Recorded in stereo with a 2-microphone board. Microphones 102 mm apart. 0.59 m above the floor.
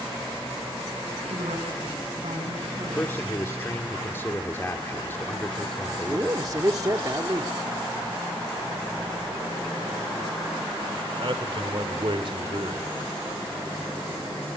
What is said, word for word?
Person who is trained to consider his actions, to undertake them deliberately. Ooh, so they said that at least. Ethics are what ways we do it.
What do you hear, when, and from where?
1.2 s a woman speaking: 80° right, 6 m
2.9 s a man speaking: 25° left (ahead or behind), 1.9 m
6.1 s a man speaking: 35° right (ahead or behind), 1.3 m
11.2 s a man speaking: 60° right (ahead or behind), 2.5 m